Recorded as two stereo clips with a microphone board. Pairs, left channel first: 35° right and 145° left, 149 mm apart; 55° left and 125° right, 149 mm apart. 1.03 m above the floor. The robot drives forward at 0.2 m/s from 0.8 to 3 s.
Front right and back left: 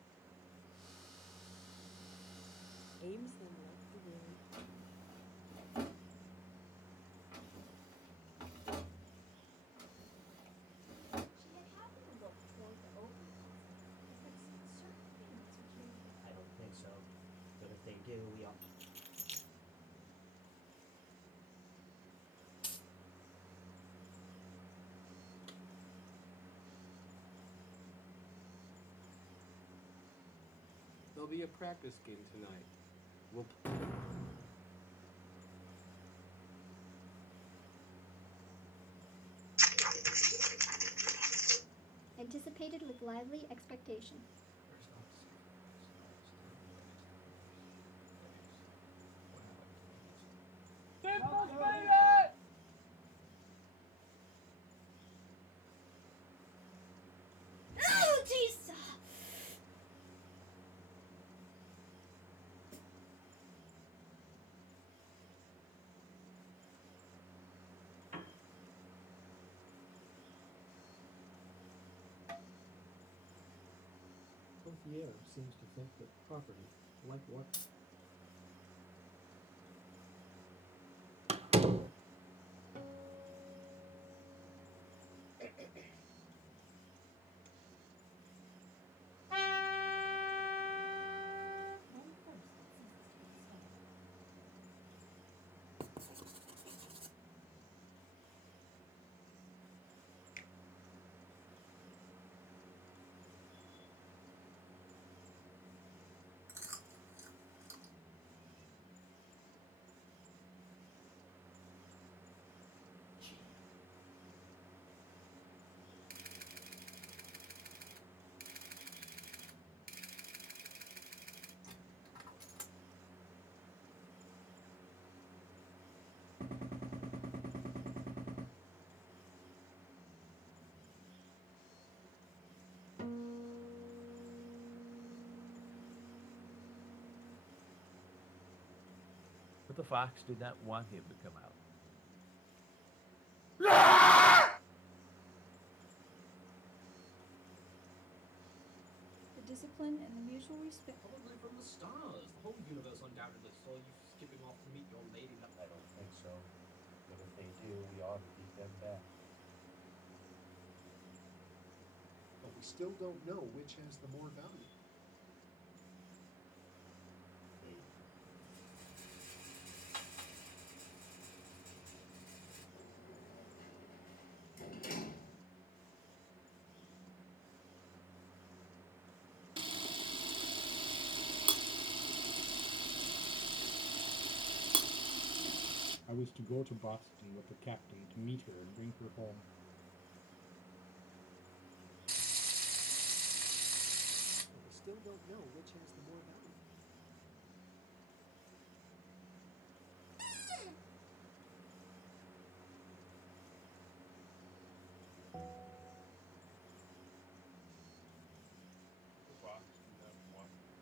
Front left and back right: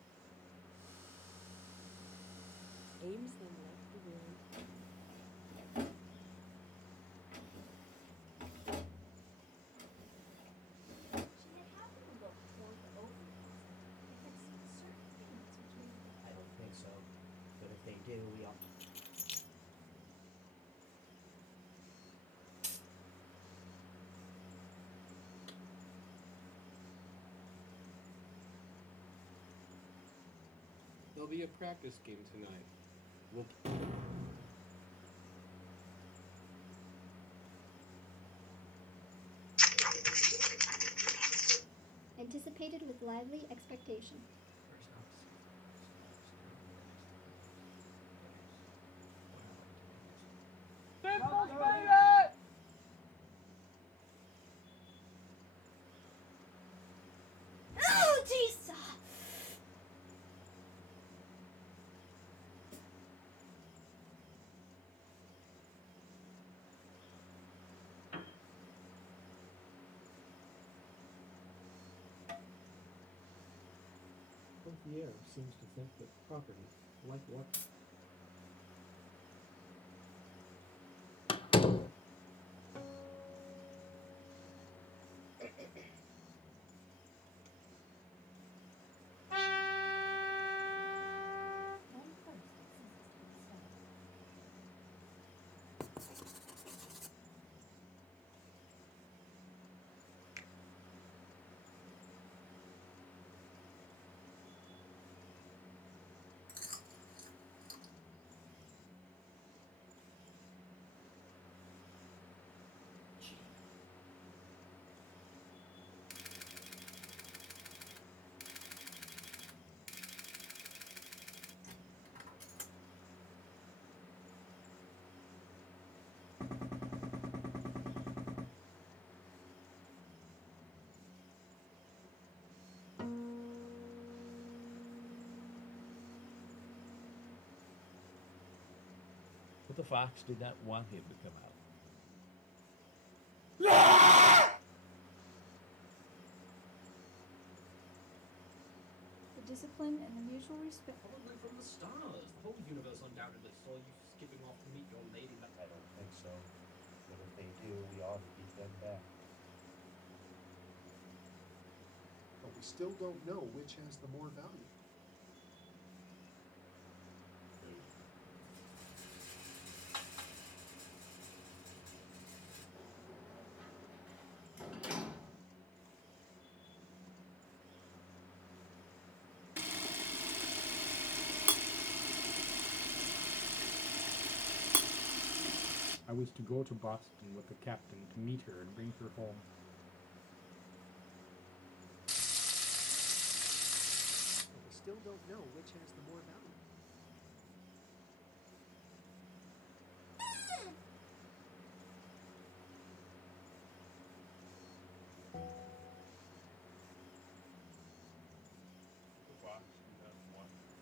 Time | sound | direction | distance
3.0 | a woman speaking | 75° right | 0.6 m
4.5 | a drawer | 150° right | 3 m
11.3 | a woman speaking | 155° right | 3.5 m
16.2 | a man speaking | 165° right | 4 m
18.6 | keys jangling | 100° left | 0.6 m
22.6 | a dropped coin | 90° right | 0.8 m
25.5 | a clap | 165° right | 4 m
31.1 | a man speaking | 105° right | 1.0 m
33.6 | an explosion | 110° right | 0.7 m
39.6 | scissors | 125° left | 0.5 m
42.2 | a woman speaking | 120° right | 1.1 m
44.7 | a man speaking | 160° right | 4.5 m
51.0 | a shout | 140° left | 0.6 m
57.7 | a shout | 160° left | 0.9 m
62.7 | a snare drum | 145° right | 2 m
68.1 | a piano | 175° left | 3.5 m
72.3 | tapping | 150° right | 3 m
74.6 | a man speaking | 165° right | 1.8 m
77.5 | a dropped coin | 10° right | 0.6 m
81.3 | a door slam | 105° left | 0.5 m
82.8 | a guitar | 135° left | 1.2 m
85.4 | throat clearing | 165° right | 4.5 m
89.3 | a trumpet | 160° right | 3 m
91.9 | a woman speaking | 135° left | 1.4 m
95.8 | writing | 145° left | 0.8 m
100.4 | a finger snap | 60° right | 1.1 m
106.5 | chewing | 140° right | 1.7 m
113.2 | whispering | 165° right | 1.8 m
116.1 | a camera shutter | 145° left | 0.7 m
121.6 | a dropped coin | 155° right | 2.5 m
126.4 | a gunshot | 165° left | 1.5 m
133.0 | a guitar | 175° left | 2.0 m
139.7 | a man speaking | 70° left | 0.5 m
143.6 | a scream | 115° right | 0.6 m
149.4 | a woman speaking | 170° left | 1.5 m
151.0 | a man speaking | 165° right | 3.5 m
155.6 | a man speaking | 165° right | 4.5 m
162.4 | a man speaking | 175° left | 1.9 m
167.6 | a rattle | straight behind | 3.5 m
172.8 | a sliding door | 45° right | 0.6 m
179.6 | a camera shutter | 170° left | 0.5 m
186.1 | a man speaking | 20° right | 0.6 m
192.1 | frying | 145° left | 1.4 m
194.5 | a man speaking | 140° left | 0.7 m
200.2 | a cupboard door | 130° left | 0.9 m
205.3 | a bell | 75° left | 0.6 m
209.2 | a man speaking | 165° right | 4.5 m